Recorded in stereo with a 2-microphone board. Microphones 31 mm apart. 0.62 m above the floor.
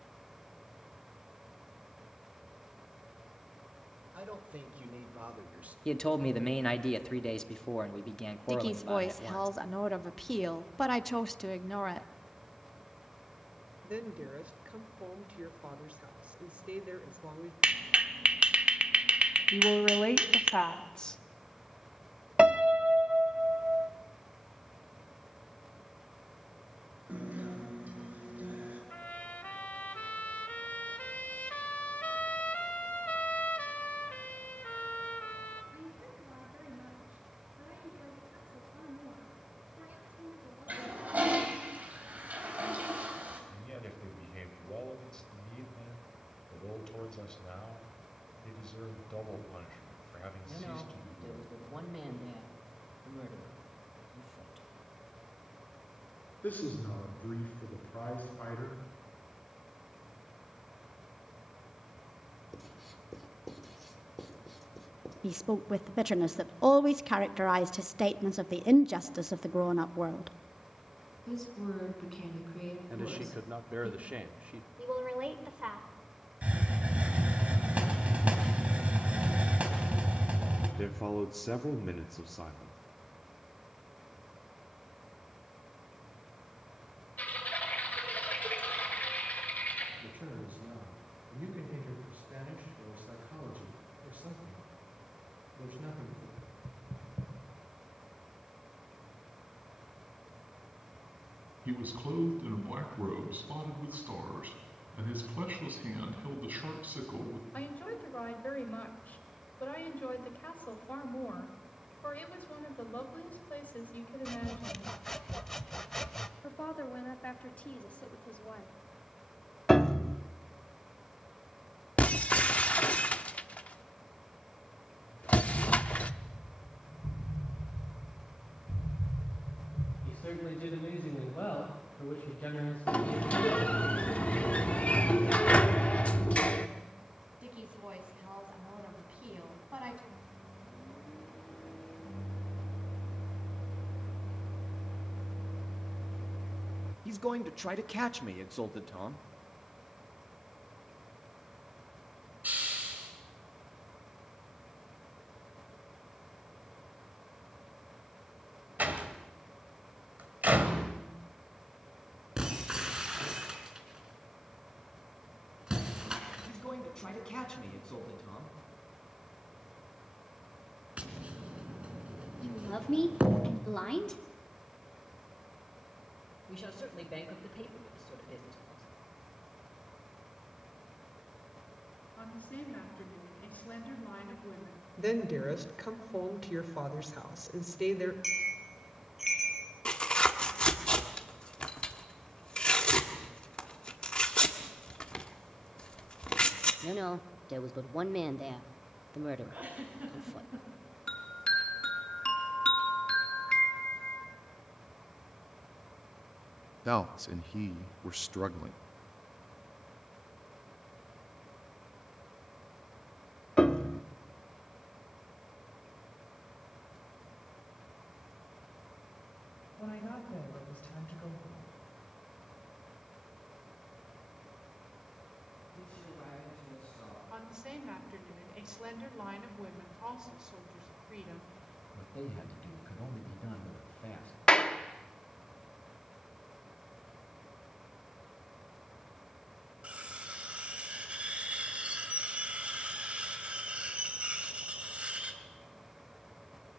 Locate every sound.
4.1 s a man speaking: 55° right (ahead or behind), 2.5 m; by 5.8 s 60° right (ahead or behind), 1.9 m
5.8 s a man speaking: 20° left (ahead or behind), 1.4 m
8.5 s a woman speaking: 10° left (ahead or behind), 0.8 m
13.8 s a woman speaking: 50° right (ahead or behind), 1.6 m
17.6 s a clap: 40° right (ahead or behind), 1.0 m
19.5 s a woman speaking: 30° left (ahead or behind), 1.0 m
22.4 s a piano: 40° right (ahead or behind), 0.9 m
27.1 s a guitar: 80° right, 7 m
28.9 s a trumpet: 65° left (ahead or behind), 1.6 m
35.7 s a woman speaking: 80° right, 8.5 m
40.7 s a toilet flushing: 60° right (ahead or behind), 4.5 m
43.5 s a man speaking: 25° left (ahead or behind), 3 m
50.5 s a woman speaking: 10° right (ahead or behind), 3 m
56.4 s a man speaking: 85° left, 8 m
62.5 s writing: centre (ahead or behind), 2 m
65.2 s a woman speaking: 15° right (ahead or behind), 0.7 m
71.3 s a woman speaking: 10° left (ahead or behind), 6.5 m
72.9 s a man speaking: 50° right (ahead or behind), 1.4 m
74.8 s a woman speaking: 40° right (ahead or behind), 2.5 m
76.4 s a hiss: 50° right (ahead or behind), 3 m
80.8 s a man speaking: 5° left (ahead or behind), 1.2 m
87.2 s typing on a keyboard: 85° left, 8 m
90.0 s a man speaking: 70° right (ahead or behind), 9 m
96.4 s knocking: 65° right (ahead or behind), 2.5 m
101.7 s a man speaking: 75° right (ahead or behind), 5 m
107.5 s a woman speaking: 70° left (ahead or behind), 3.5 m
114.2 s sawing: 15° left (ahead or behind), 0.8 m
116.4 s a woman speaking: 50° left (ahead or behind), 1.7 m
119.7 s a piano: 15° left (ahead or behind), 0.8 m
122.0 s breaking glass: 55° left (ahead or behind), 0.8 m
125.5 s an explosion: 20° left (ahead or behind), 9 m
130.0 s a man speaking: 65° left (ahead or behind), 4 m
132.9 s a sliding door: 50° left (ahead or behind), 1.0 m
137.4 s a woman speaking: 50° right (ahead or behind), 4.5 m
140.1 s a microwave: 25° left (ahead or behind), 0.6 m
147.1 s a man speaking: centre (ahead or behind), 0.8 m
152.4 s a hiss: 70° right (ahead or behind), 9 m
158.8 s a door slam: 75° right (ahead or behind), 2.5 m
162.4 s breaking glass: 25° right (ahead or behind), 3.5 m
166.5 s a man speaking: 25° left (ahead or behind), 4.5 m
171.0 s tapping: 45° right (ahead or behind), 2.5 m
172.4 s a woman speaking: 25° left (ahead or behind), 1.6 m
176.5 s a man speaking: 15° left (ahead or behind), 3 m
182.2 s a woman speaking: 65° left (ahead or behind), 6.5 m
185.0 s a woman speaking: 5° right (ahead or behind), 2.5 m
188.2 s a bell: 10° right (ahead or behind), 10 m
189.8 s tearing paper: 35° left (ahead or behind), 1.5 m
196.8 s a woman speaking: 15° right (ahead or behind), 0.8 m
199.5 s a giggle: 80° right, 7 m
201.1 s a chime: 35° left (ahead or behind), 3.5 m
206.8 s a man speaking: centre (ahead or behind), 0.5 m
213.6 s a piano: 30° left (ahead or behind), 0.7 m
219.8 s a woman speaking: 75° left (ahead or behind), 3.5 m
225.8 s a man speaking: 35° left (ahead or behind), 6.5 m
227.3 s a woman speaking: 25° right (ahead or behind), 2.5 m
231.9 s a man speaking: 55° left (ahead or behind), 3 m
234.5 s a clap: 35° left (ahead or behind), 1.2 m
239.8 s cutlery clinking: 45° right (ahead or behind), 2.5 m